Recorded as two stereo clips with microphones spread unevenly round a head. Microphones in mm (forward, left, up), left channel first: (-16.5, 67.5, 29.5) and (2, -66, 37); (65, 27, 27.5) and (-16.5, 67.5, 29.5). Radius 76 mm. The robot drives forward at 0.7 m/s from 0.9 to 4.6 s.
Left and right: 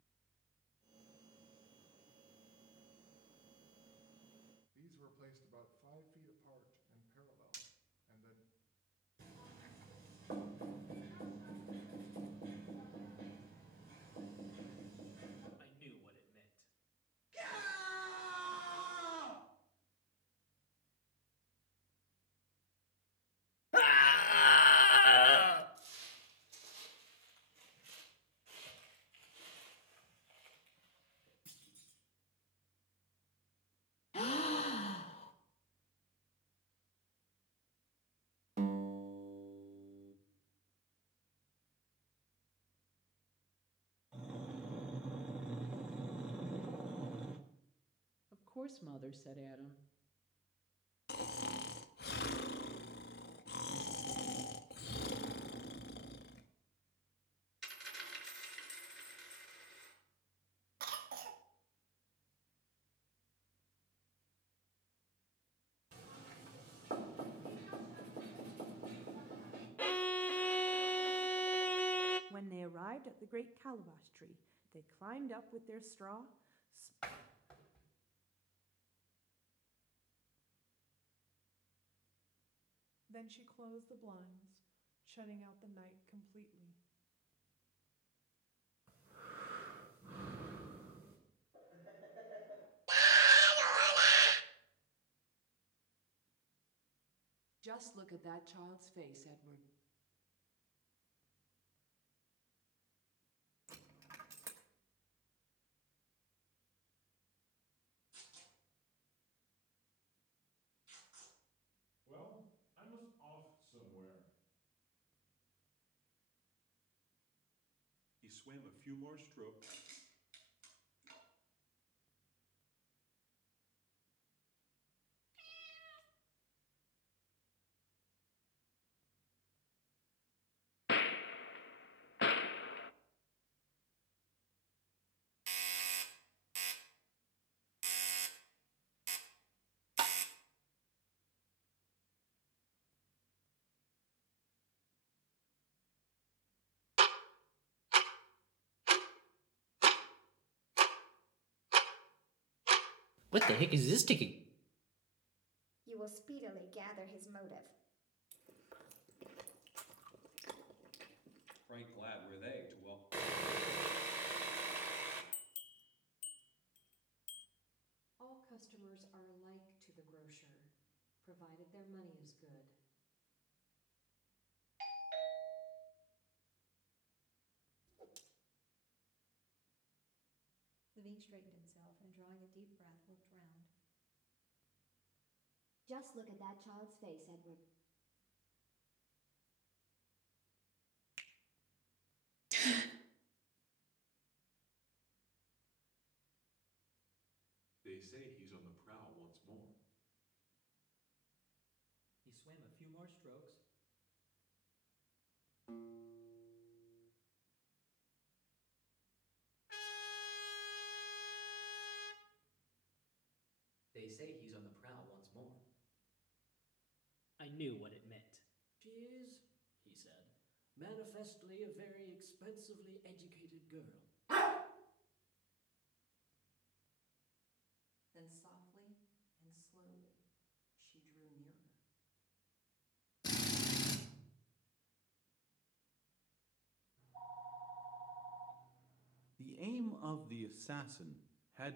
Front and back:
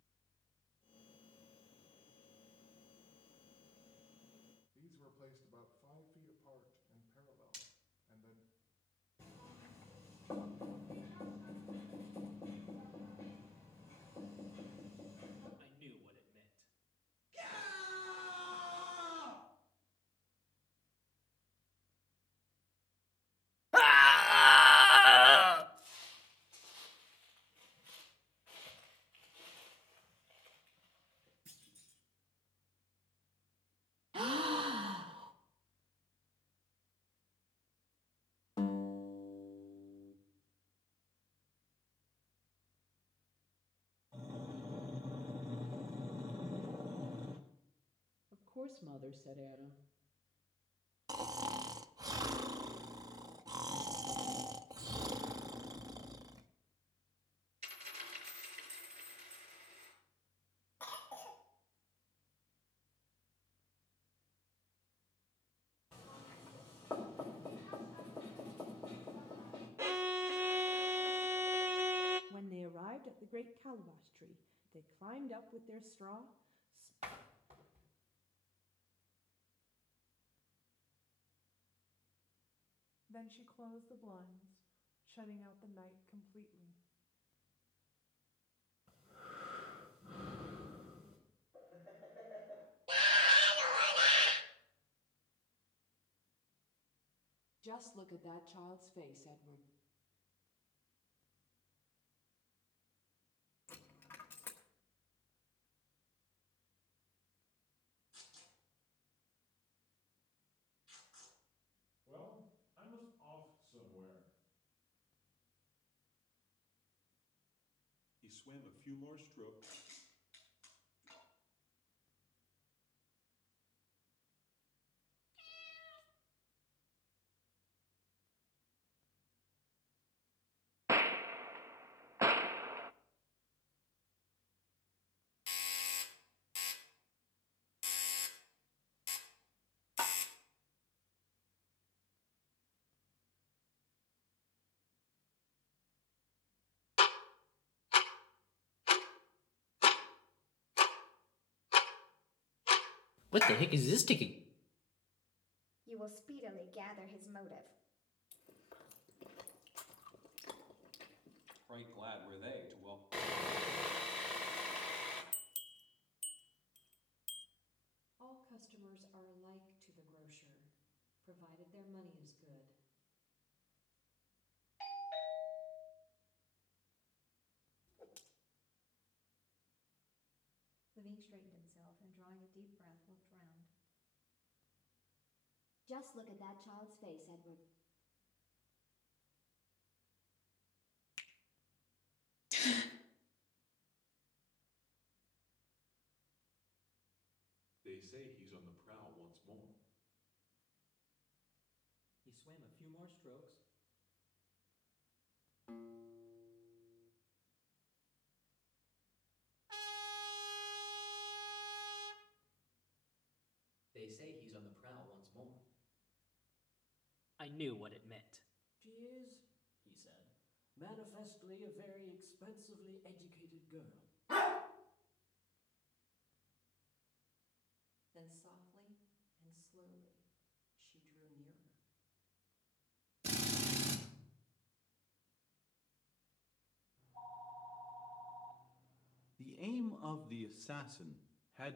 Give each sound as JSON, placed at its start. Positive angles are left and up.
{"t": 4.8, "sound": "a man speaking", "azimuth_deg": -100, "distance_m": 2.0}
{"t": 7.5, "sound": "breaking glass", "azimuth_deg": -150, "distance_m": 7.0}
{"t": 9.2, "sound": "knocking", "azimuth_deg": -105, "distance_m": 6.5}
{"t": 15.6, "sound": "a man speaking", "azimuth_deg": 180, "distance_m": 3.5}
{"t": 17.3, "sound": "a scream", "azimuth_deg": -165, "distance_m": 3.0}
{"t": 23.7, "sound": "a scream", "azimuth_deg": 65, "distance_m": 0.9}
{"t": 25.8, "sound": "footsteps", "azimuth_deg": -120, "distance_m": 3.5}
{"t": 31.4, "sound": "a clunk", "azimuth_deg": -160, "distance_m": 4.0}
{"t": 34.1, "sound": "a gasp", "azimuth_deg": 145, "distance_m": 1.0}
{"t": 38.6, "sound": "a guitar", "azimuth_deg": -70, "distance_m": 1.3}
{"t": 44.1, "sound": "breathing", "azimuth_deg": -160, "distance_m": 1.4}
{"t": 48.3, "sound": "a woman speaking", "azimuth_deg": -170, "distance_m": 0.8}
{"t": 51.1, "sound": "snoring", "azimuth_deg": 110, "distance_m": 0.7}
{"t": 57.6, "sound": "a dropped coin", "azimuth_deg": -165, "distance_m": 4.5}
{"t": 60.8, "sound": "a cough", "azimuth_deg": -105, "distance_m": 0.9}
{"t": 65.9, "sound": "knocking", "azimuth_deg": -115, "distance_m": 4.5}
{"t": 69.8, "sound": "a violin", "azimuth_deg": 170, "distance_m": 0.6}
{"t": 72.3, "sound": "a woman speaking", "azimuth_deg": -155, "distance_m": 0.6}
{"t": 77.0, "sound": "a door slam", "azimuth_deg": -175, "distance_m": 4.0}
{"t": 83.1, "sound": "a woman speaking", "azimuth_deg": -100, "distance_m": 0.9}
{"t": 88.9, "sound": "breathing", "azimuth_deg": -155, "distance_m": 7.0}
{"t": 91.5, "sound": "laughter", "azimuth_deg": -130, "distance_m": 4.5}
{"t": 92.9, "sound": "a shout", "azimuth_deg": -145, "distance_m": 1.1}
{"t": 97.6, "sound": "a woman speaking", "azimuth_deg": -80, "distance_m": 1.5}
{"t": 103.7, "sound": "a dropped coin", "azimuth_deg": -60, "distance_m": 1.3}
{"t": 108.1, "sound": "tearing paper", "azimuth_deg": -140, "distance_m": 9.0}
{"t": 112.1, "sound": "a man speaking", "azimuth_deg": -125, "distance_m": 7.5}
{"t": 118.2, "sound": "a man speaking", "azimuth_deg": -60, "distance_m": 2.5}
{"t": 119.6, "sound": "crushing", "azimuth_deg": -110, "distance_m": 6.5}
{"t": 125.3, "sound": "a cat meowing", "azimuth_deg": -50, "distance_m": 3.0}
{"t": 130.9, "sound": "a gunshot", "azimuth_deg": 95, "distance_m": 0.5}
{"t": 135.5, "sound": "a doorbell", "azimuth_deg": -45, "distance_m": 1.6}
{"t": 140.0, "sound": "tapping", "azimuth_deg": -130, "distance_m": 0.5}
{"t": 147.0, "sound": "ticking", "azimuth_deg": -40, "distance_m": 0.5}
{"t": 153.4, "sound": "a clap", "azimuth_deg": 30, "distance_m": 1.2}
{"t": 155.9, "sound": "a woman speaking", "azimuth_deg": -145, "distance_m": 1.7}
{"t": 158.3, "sound": "chewing", "azimuth_deg": -40, "distance_m": 1.8}
{"t": 161.7, "sound": "a man speaking", "azimuth_deg": 125, "distance_m": 2.5}
{"t": 163.1, "sound": "sawing", "azimuth_deg": -135, "distance_m": 1.6}
{"t": 165.3, "sound": "a bell", "azimuth_deg": 65, "distance_m": 0.7}
{"t": 168.2, "sound": "a woman speaking", "azimuth_deg": -175, "distance_m": 3.0}
{"t": 174.8, "sound": "a doorbell", "azimuth_deg": -115, "distance_m": 8.0}
{"t": 177.9, "sound": "a whoosh", "azimuth_deg": -95, "distance_m": 1.6}
{"t": 180.9, "sound": "a woman speaking", "azimuth_deg": -130, "distance_m": 2.5}
{"t": 185.9, "sound": "a woman speaking", "azimuth_deg": -35, "distance_m": 1.2}
{"t": 191.2, "sound": "a finger snap", "azimuth_deg": -25, "distance_m": 0.7}
{"t": 192.5, "sound": "a gasp", "azimuth_deg": -45, "distance_m": 1.3}
{"t": 197.8, "sound": "a man speaking", "azimuth_deg": -155, "distance_m": 5.0}
{"t": 202.2, "sound": "a man speaking", "azimuth_deg": -90, "distance_m": 1.9}
{"t": 205.7, "sound": "a guitar", "azimuth_deg": 35, "distance_m": 1.3}
{"t": 209.7, "sound": "a trumpet", "azimuth_deg": 120, "distance_m": 2.0}
{"t": 213.9, "sound": "a man speaking", "azimuth_deg": -150, "distance_m": 7.0}
{"t": 217.4, "sound": "a man speaking", "azimuth_deg": 70, "distance_m": 0.7}
{"t": 218.8, "sound": "a man speaking", "azimuth_deg": -100, "distance_m": 2.5}
{"t": 224.3, "sound": "a dog barking", "azimuth_deg": -145, "distance_m": 7.0}
{"t": 228.1, "sound": "a woman speaking", "azimuth_deg": -150, "distance_m": 3.5}
{"t": 233.2, "sound": "a drill", "azimuth_deg": 160, "distance_m": 3.0}
{"t": 237.0, "sound": "a phone ringing", "azimuth_deg": -145, "distance_m": 5.0}
{"t": 239.4, "sound": "a man speaking", "azimuth_deg": -125, "distance_m": 0.7}